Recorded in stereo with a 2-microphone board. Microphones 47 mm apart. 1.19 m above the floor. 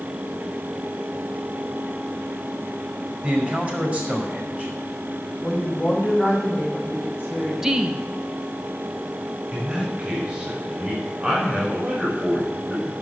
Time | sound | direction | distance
3.2 | a man speaking | 25° right (ahead or behind) | 5 m
5.4 | a woman speaking | 35° left (ahead or behind) | 5 m
7.6 | a woman speaking | 10° right (ahead or behind) | 1.1 m
9.5 | a man speaking | 20° right (ahead or behind) | 5.5 m